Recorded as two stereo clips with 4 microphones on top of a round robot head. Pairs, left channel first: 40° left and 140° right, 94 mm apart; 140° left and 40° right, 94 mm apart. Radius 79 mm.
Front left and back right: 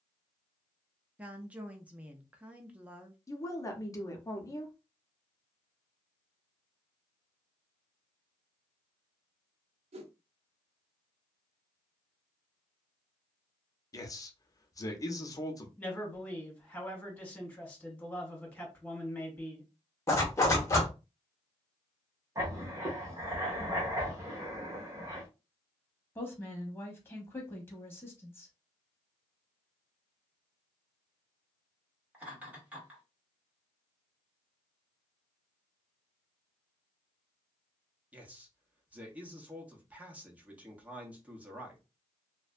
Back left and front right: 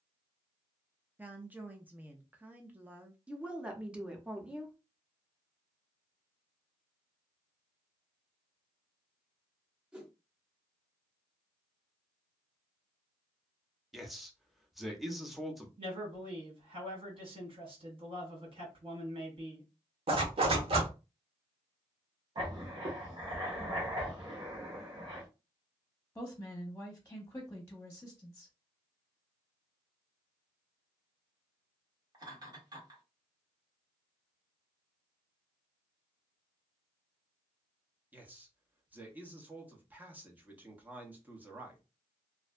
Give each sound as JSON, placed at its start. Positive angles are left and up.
{"t": 1.2, "sound": "a woman speaking", "azimuth_deg": -85, "distance_m": 0.6}
{"t": 3.3, "sound": "a woman speaking", "azimuth_deg": 25, "distance_m": 0.8}
{"t": 9.9, "sound": "a whoosh", "azimuth_deg": -125, "distance_m": 0.6}
{"t": 13.9, "sound": "a man speaking", "azimuth_deg": 45, "distance_m": 0.8}
{"t": 15.8, "sound": "a man speaking", "azimuth_deg": -30, "distance_m": 1.8}
{"t": 20.1, "sound": "a zipper", "azimuth_deg": -20, "distance_m": 0.9}
{"t": 22.4, "sound": "writing", "azimuth_deg": -80, "distance_m": 1.0}
{"t": 26.1, "sound": "a woman speaking", "azimuth_deg": 85, "distance_m": 1.0}
{"t": 32.1, "sound": "laughter", "azimuth_deg": -70, "distance_m": 1.8}
{"t": 38.1, "sound": "a man speaking", "azimuth_deg": -85, "distance_m": 0.9}